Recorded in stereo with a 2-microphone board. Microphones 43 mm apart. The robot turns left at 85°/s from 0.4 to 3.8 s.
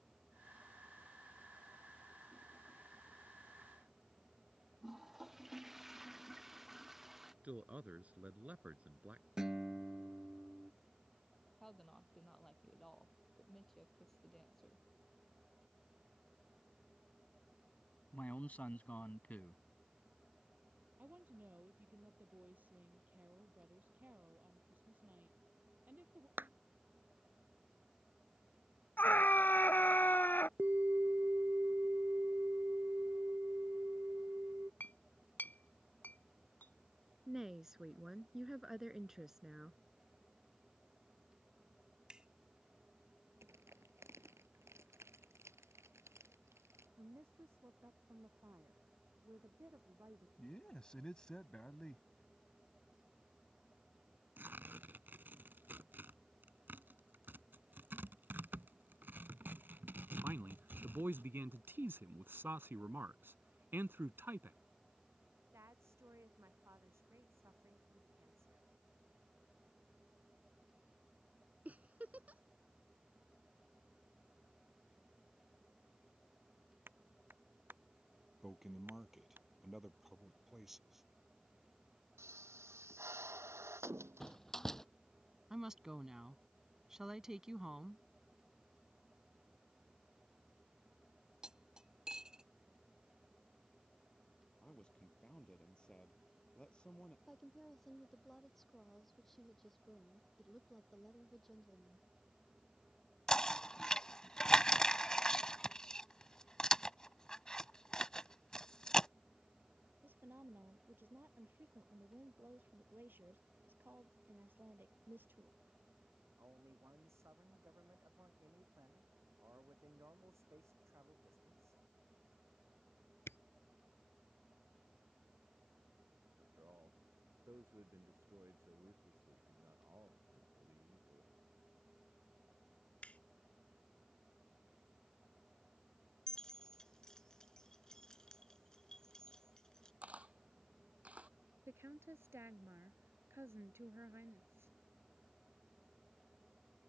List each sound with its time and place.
4.8 s a toilet flushing: 5° right (ahead or behind)
7.4 s a man speaking: 30° right (ahead or behind)
9.4 s a guitar: 15° right (ahead or behind)
11.6 s a woman speaking: 10° left (ahead or behind)
18.1 s a man speaking: 35° left (ahead or behind)
21.0 s a woman speaking: 40° right (ahead or behind)
26.4 s a clap: 50° right (ahead or behind)
29.0 s a scream: 45° left (ahead or behind)
30.6 s a bell: 45° right (ahead or behind)
34.8 s a clink: 45° left (ahead or behind)
37.3 s a woman speaking: 10° right (ahead or behind)
42.1 s a finger snap: 20° right (ahead or behind)
43.4 s crushing: 80° right
47.0 s a woman speaking: 65° right (ahead or behind)
50.4 s a man speaking: 15° left (ahead or behind)
54.4 s tearing paper: 50° right (ahead or behind)
60.2 s a man speaking: 55° right (ahead or behind)
65.5 s a woman speaking: 80° right
71.7 s a giggle: 35° right (ahead or behind)
76.9 s a clap: 50° right (ahead or behind)
78.4 s a man speaking: 5° right (ahead or behind)
82.2 s a pop: 85° right
84.2 s a door slam: 10° left (ahead or behind)
85.5 s a woman speaking: 10° right (ahead or behind)
91.4 s cutlery clinking: 20° right (ahead or behind)
94.6 s a man speaking: 20° left (ahead or behind)
97.3 s a woman speaking: 5° left (ahead or behind)
103.3 s knocking: 15° left (ahead or behind)
110.0 s a woman speaking: 50° right (ahead or behind)
116.4 s a man speaking: 85° right
123.3 s a camera shutter: 65° left (ahead or behind)
126.4 s a man speaking: 70° right (ahead or behind)
133.0 s a finger snap: 30° left (ahead or behind)
136.3 s keys jangling: 15° left (ahead or behind)
140.0 s a camera shutter: 30° right (ahead or behind)
141.7 s a woman speaking: 65° right (ahead or behind)